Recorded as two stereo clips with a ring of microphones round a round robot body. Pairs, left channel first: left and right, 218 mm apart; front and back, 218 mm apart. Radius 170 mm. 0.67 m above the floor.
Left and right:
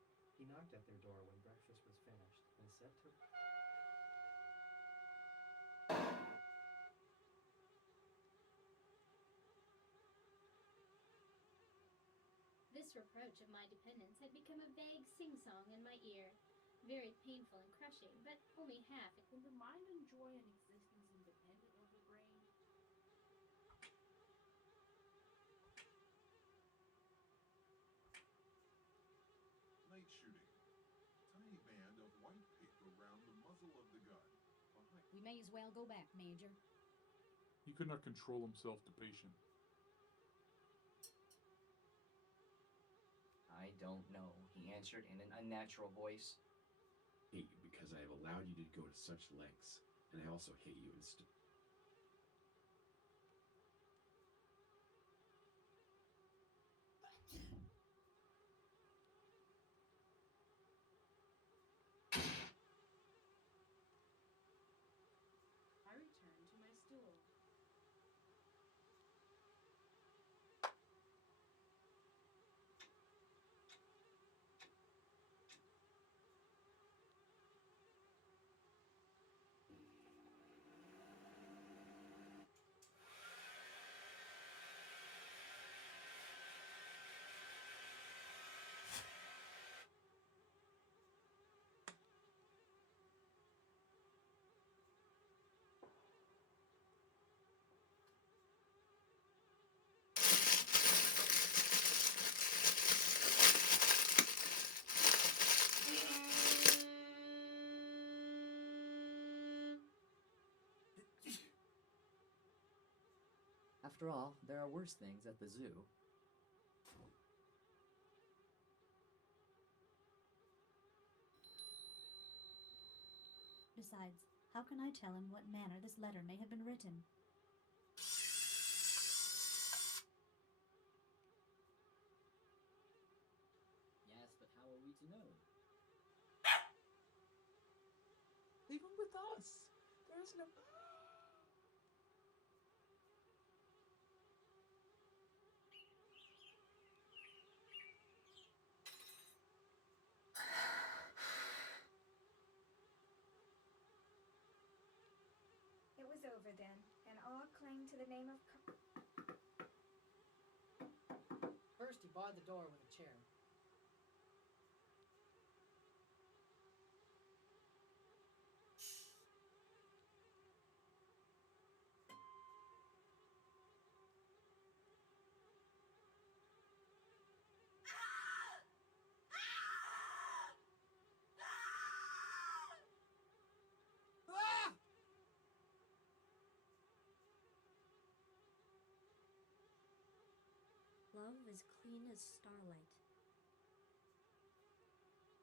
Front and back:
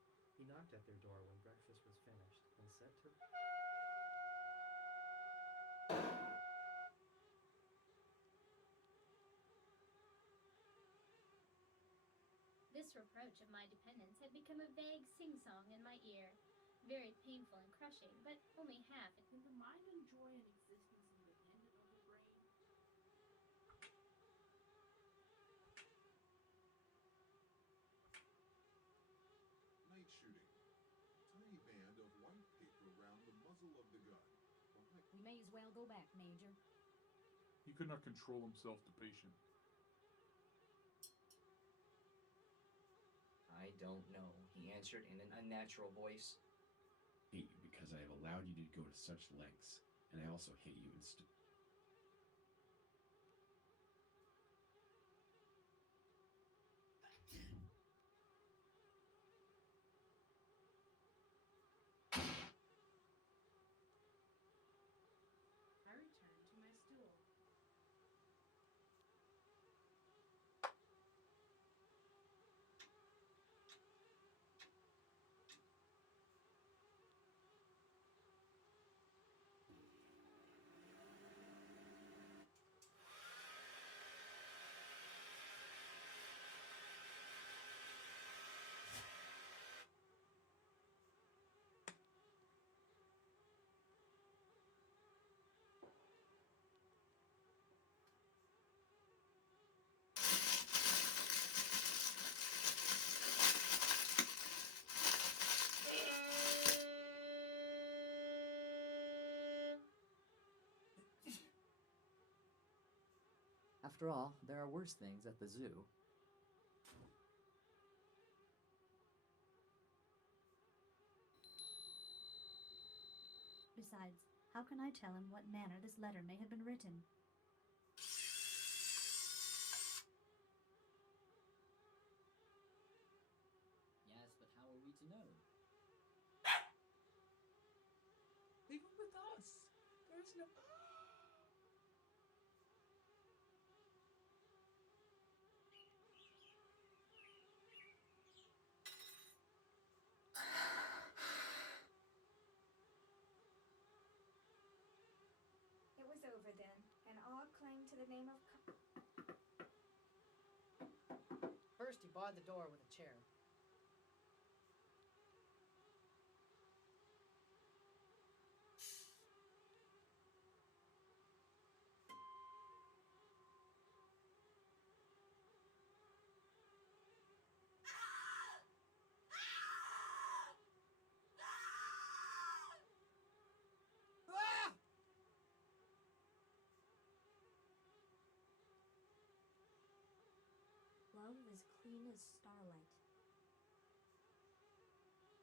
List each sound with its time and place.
0.4 s a man speaking: 155° right, 1.9 m
3.2 s a trumpet: 145° right, 1.2 m
5.9 s an explosion: 5° right, 1.2 m
12.7 s a woman speaking: 150° left, 1.7 m
19.3 s a woman speaking: 175° left, 1.3 m
23.7 s a crack: 165° right, 1.6 m
29.8 s a man speaking: 170° left, 1.7 m
35.1 s a woman speaking: 75° left, 0.5 m
37.7 s a man speaking: 50° left, 0.6 m
41.0 s dishes clattering: 150° right, 1.6 m
43.5 s a man speaking: 175° right, 1.6 m
47.3 s a man speaking: 145° right, 1.5 m
57.0 s a sneeze: 160° left, 2.5 m
62.1 s an explosion: 95° left, 1.3 m
65.8 s a woman speaking: 165° right, 1.9 m
70.6 s a clap: 45° left, 0.6 m
72.8 s ticking: straight behind, 1.7 m
79.7 s a microwave: straight behind, 0.8 m
82.5 s a hair dryer: 165° right, 1.8 m
88.8 s a whoosh: 65° left, 1.1 m
91.9 s chopping: 60° right, 0.5 m
95.8 s a gunshot: 155° left, 1.4 m
100.2 s crumpling: 35° left, 0.5 m
105.8 s a violin: 125° right, 0.7 m
111.0 s a sneeze: 70° left, 0.8 m
113.8 s a man speaking: 135° right, 0.6 m
116.8 s a gunshot: 160° left, 1.0 m
121.3 s a chime: 50° right, 0.5 m
123.8 s a woman speaking: 105° left, 0.7 m
128.0 s a camera shutter: 15° left, 0.5 m
134.1 s a man speaking: 145° left, 0.8 m
136.4 s a dog barking: 105° left, 0.9 m
138.7 s a woman speaking: 20° left, 0.7 m
140.6 s a gasp: 175° left, 0.8 m
145.7 s a bird: 65° left, 0.7 m
148.8 s cutlery clinking: 155° right, 1.6 m
150.3 s breathing: 170° left, 1.8 m
156.0 s a woman speaking: straight behind, 2.0 m
158.7 s knocking: 65° left, 1.3 m
161.8 s a man speaking: 85° right, 0.9 m
168.8 s a hiss: 35° right, 0.8 m
172.1 s a guitar: 175° left, 1.9 m
177.8 s a scream: straight behind, 2 m
184.3 s a scream: 130° left, 0.6 m
191.1 s a woman speaking: 70° left, 0.6 m